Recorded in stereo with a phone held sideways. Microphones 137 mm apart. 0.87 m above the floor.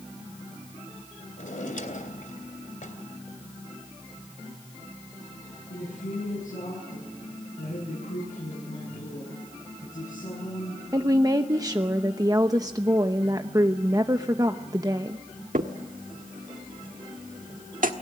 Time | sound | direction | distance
1.4 | a drawer | 70° left (ahead or behind) | 3 m
5.7 | a woman speaking | 85° left | 9 m
10.9 | a woman speaking | 25° right (ahead or behind) | 0.9 m
15.5 | a crack | 85° right | 1.4 m